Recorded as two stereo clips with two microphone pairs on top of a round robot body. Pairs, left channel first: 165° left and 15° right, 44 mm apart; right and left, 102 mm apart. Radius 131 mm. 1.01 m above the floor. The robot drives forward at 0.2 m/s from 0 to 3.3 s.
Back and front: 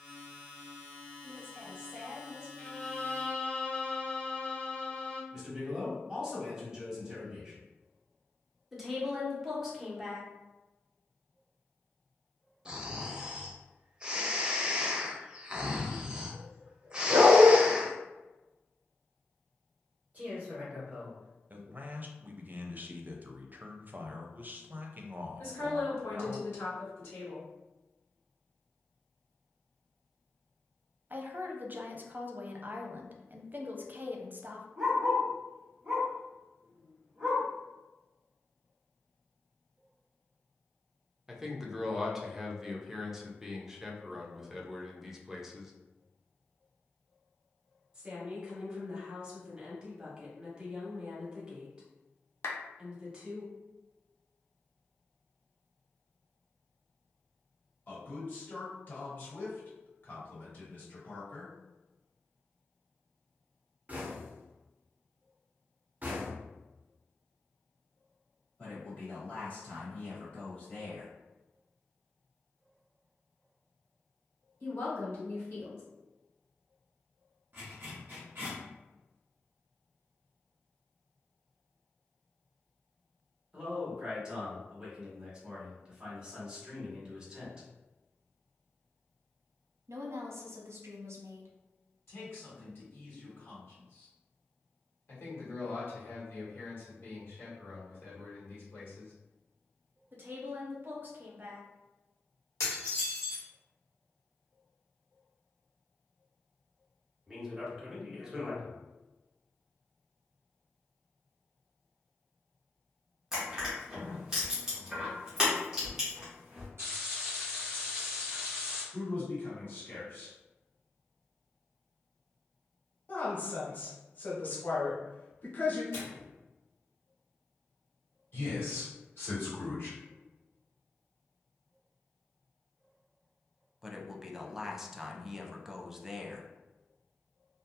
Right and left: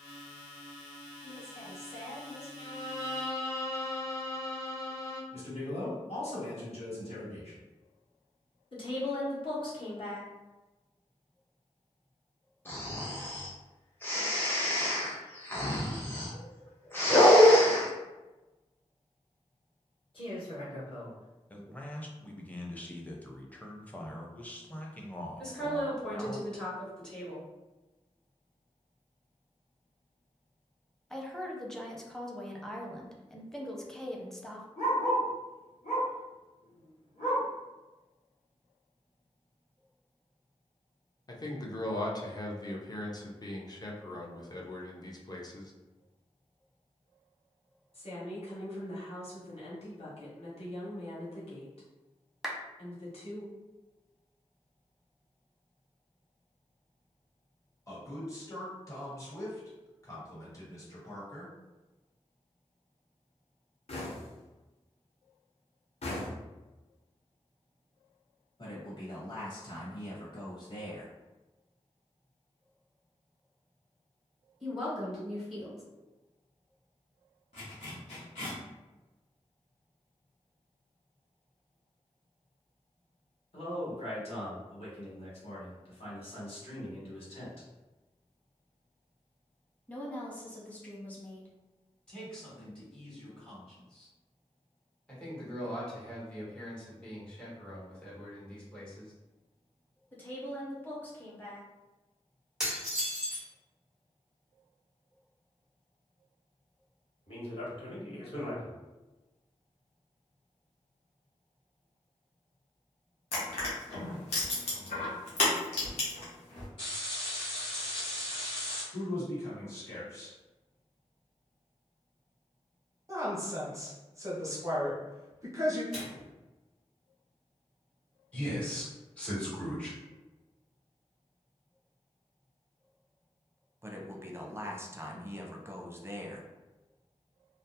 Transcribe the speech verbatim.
This has sadness. Mister Bigelow also answered Joe's interrogation. The table and the books came back. Tears for Echo. At last, we began to see that the return fire was slacking off. Miss Carlo pointed to the top of the table. I'd heard of the Giant's Causeway in Ireland, and Fingal's Cave and stuff. I think the girl ought to have the appearance of being chaperoned with Edward in these places. Sammy, coming from the house with an empty bucket, met the young man at the gate, and the two... A good start, Tom Swift, complimented Mister Parker. But it will be the last time he ever goes there. He welcomed new fields. Hello, cried Tom, awakening the next morning to find the sun streaming into his tent. No analysis of the stream was made. Take something to ease your conscience. I think the girl ought to have the appearance of being chaperoned with Edward in these places. The table and the books came back. Means an opportunity has been left. Food was becoming scarce. Nonsense, said the squire. Because you... Yes, said Scrooge. But it will be the last time he ever goes there.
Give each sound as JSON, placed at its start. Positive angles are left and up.
{"t": 1.2, "sound": "a woman speaking", "azimuth_deg": -75, "distance_m": 1.5}
{"t": 2.6, "sound": "a violin", "azimuth_deg": -135, "distance_m": 0.6}
{"t": 5.3, "sound": "a man speaking", "azimuth_deg": -95, "distance_m": 1.5}
{"t": 8.7, "sound": "a woman speaking", "azimuth_deg": -100, "distance_m": 1.3}
{"t": 12.7, "sound": "snoring", "azimuth_deg": -55, "distance_m": 0.9}
{"t": 17.1, "sound": "a dog barking", "azimuth_deg": -25, "distance_m": 0.9}
{"t": 20.1, "sound": "a man speaking", "azimuth_deg": -70, "distance_m": 1.1}
{"t": 21.5, "sound": "a man speaking", "azimuth_deg": -25, "distance_m": 0.6}
{"t": 25.4, "sound": "a woman speaking", "azimuth_deg": -170, "distance_m": 1.6}
{"t": 31.1, "sound": "a woman speaking", "azimuth_deg": -10, "distance_m": 0.6}
{"t": 34.8, "sound": "a dog barking", "azimuth_deg": -85, "distance_m": 0.7}
{"t": 41.3, "sound": "a man speaking", "azimuth_deg": -95, "distance_m": 0.7}
{"t": 47.9, "sound": "a woman speaking", "azimuth_deg": -85, "distance_m": 1.3}
{"t": 52.4, "sound": "a clap", "azimuth_deg": 175, "distance_m": 0.5}
{"t": 57.9, "sound": "a man speaking", "azimuth_deg": -150, "distance_m": 1.3}
{"t": 63.9, "sound": "knocking", "azimuth_deg": -70, "distance_m": 0.7}
{"t": 68.6, "sound": "a man speaking", "azimuth_deg": -140, "distance_m": 1.3}
{"t": 74.6, "sound": "a woman speaking", "azimuth_deg": 180, "distance_m": 1.6}
{"t": 77.5, "sound": "a zipper", "azimuth_deg": -60, "distance_m": 0.6}
{"t": 83.5, "sound": "a man speaking", "azimuth_deg": -90, "distance_m": 1.5}
{"t": 89.9, "sound": "a woman speaking", "azimuth_deg": -15, "distance_m": 0.6}
{"t": 92.1, "sound": "a man speaking", "azimuth_deg": -170, "distance_m": 1.8}
{"t": 95.1, "sound": "a man speaking", "azimuth_deg": -170, "distance_m": 1.6}
{"t": 100.1, "sound": "a woman speaking", "azimuth_deg": -25, "distance_m": 0.7}
{"t": 102.6, "sound": "dishes clattering", "azimuth_deg": 175, "distance_m": 1.1}
{"t": 107.3, "sound": "a man speaking", "azimuth_deg": -100, "distance_m": 1.5}
{"t": 113.3, "sound": "crushing", "azimuth_deg": -95, "distance_m": 0.6}
{"t": 116.8, "sound": "frying", "azimuth_deg": -45, "distance_m": 0.9}
{"t": 118.9, "sound": "a man speaking", "azimuth_deg": -150, "distance_m": 1.5}
{"t": 123.1, "sound": "a woman speaking", "azimuth_deg": 135, "distance_m": 0.8}
{"t": 125.9, "sound": "a microwave", "azimuth_deg": 180, "distance_m": 1.4}
{"t": 128.3, "sound": "a man speaking", "azimuth_deg": -165, "distance_m": 1.6}
{"t": 133.8, "sound": "a man speaking", "azimuth_deg": 50, "distance_m": 0.6}